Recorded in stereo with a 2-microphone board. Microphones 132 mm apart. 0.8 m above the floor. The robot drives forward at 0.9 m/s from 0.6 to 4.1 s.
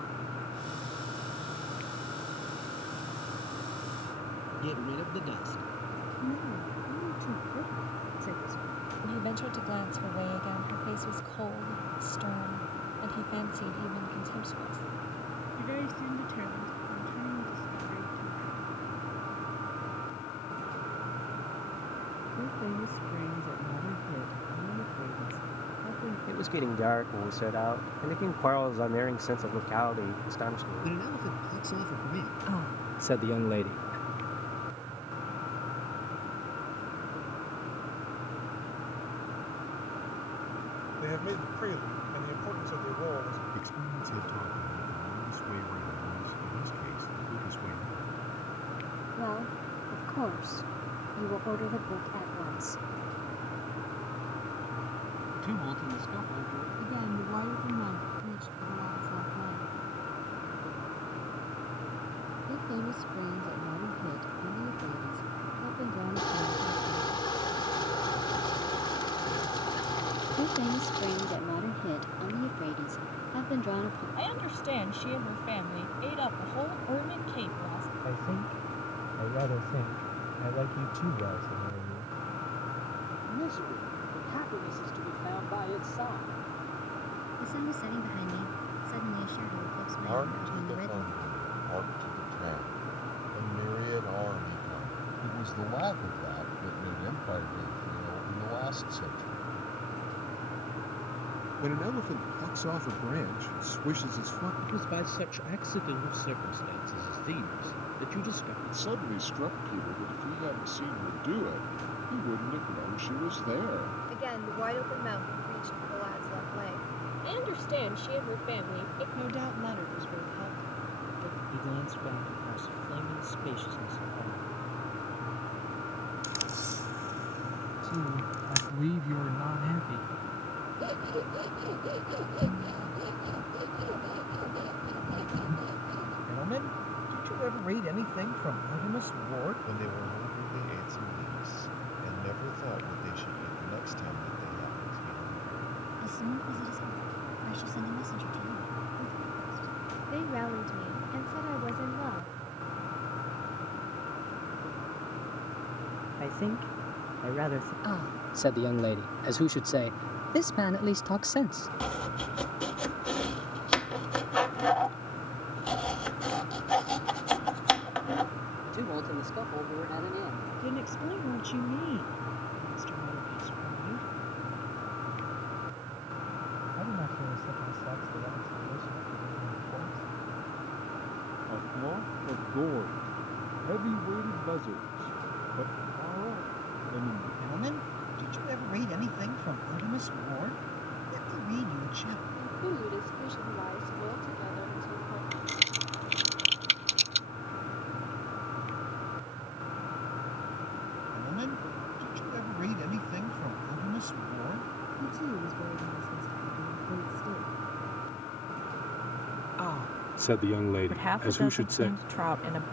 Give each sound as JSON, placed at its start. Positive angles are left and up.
{"t": 4.6, "sound": "a man speaking", "side_deg": 50}
{"t": 6.2, "sound": "a woman speaking", "side_deg": 70}
{"t": 9.0, "sound": "a woman speaking", "side_deg": 45}
{"t": 15.6, "sound": "a woman speaking", "side_deg": 80}
{"t": 22.4, "sound": "a woman speaking", "side_deg": 15}
{"t": 26.3, "sound": "a man speaking", "side_deg": 25}
{"t": 30.8, "sound": "a man speaking", "side_deg": 85}
{"t": 32.5, "sound": "a man speaking", "side_deg": 15}
{"t": 41.0, "sound": "a man speaking", "side_deg": 25}
{"t": 43.5, "sound": "a man speaking", "side_deg": 20}
{"t": 49.2, "sound": "a woman speaking", "side_deg": 20}
{"t": 55.3, "sound": "a man speaking", "side_deg": -5}
{"t": 56.8, "sound": "a woman speaking", "side_deg": -40}
{"t": 62.5, "sound": "a woman speaking", "side_deg": -35}
{"t": 66.2, "sound": "crushing", "side_deg": 35}
{"t": 70.4, "sound": "a woman speaking", "side_deg": 55}
{"t": 74.2, "sound": "a woman speaking", "side_deg": 55}
{"t": 78.0, "sound": "a man speaking", "side_deg": 80}
{"t": 83.2, "sound": "a man speaking", "side_deg": 40}
{"t": 87.4, "sound": "a woman speaking", "side_deg": 90}
{"t": 90.0, "sound": "a man speaking", "side_deg": -35}
{"t": 95.2, "sound": "a man speaking", "side_deg": 35}
{"t": 101.6, "sound": "a man speaking", "side_deg": -15}
{"t": 104.6, "sound": "a man speaking", "side_deg": 85}
{"t": 108.6, "sound": "a man speaking", "side_deg": -55}
{"t": 114.1, "sound": "a woman speaking", "side_deg": 10}
{"t": 117.2, "sound": "a woman speaking", "side_deg": 50}
{"t": 119.2, "sound": "a woman speaking", "side_deg": -60}
{"t": 121.5, "sound": "a man speaking", "side_deg": 50}
{"t": 126.2, "sound": "tape being pulled", "side_deg": -20}
{"t": 127.8, "sound": "a man speaking", "side_deg": 5}
{"t": 130.8, "sound": "scissors", "side_deg": -40}
{"t": 136.3, "sound": "a man speaking", "side_deg": -15}
{"t": 139.7, "sound": "a man speaking", "side_deg": 80}
{"t": 146.0, "sound": "a woman speaking", "side_deg": -70}
{"t": 150.1, "sound": "a woman speaking", "side_deg": -5}
{"t": 156.2, "sound": "a man speaking", "side_deg": -15}
{"t": 157.8, "sound": "a man speaking", "side_deg": 30}
{"t": 161.8, "sound": "chopping", "side_deg": 10}
{"t": 168.7, "sound": "a man speaking", "side_deg": -25}
{"t": 170.6, "sound": "a woman speaking", "side_deg": 60}
{"t": 176.8, "sound": "a man speaking", "side_deg": -30}
{"t": 181.5, "sound": "a man speaking", "side_deg": -60}
{"t": 187.4, "sound": "a man speaking", "side_deg": -70}
{"t": 192.4, "sound": "a woman speaking", "side_deg": 40}
{"t": 195.3, "sound": "a crack", "side_deg": -55}
{"t": 201.1, "sound": "a man speaking", "side_deg": -85}
{"t": 205.0, "sound": "a woman speaking", "side_deg": -30}
{"t": 209.6, "sound": "a man speaking", "side_deg": 15}
{"t": 210.9, "sound": "a woman speaking", "side_deg": -15}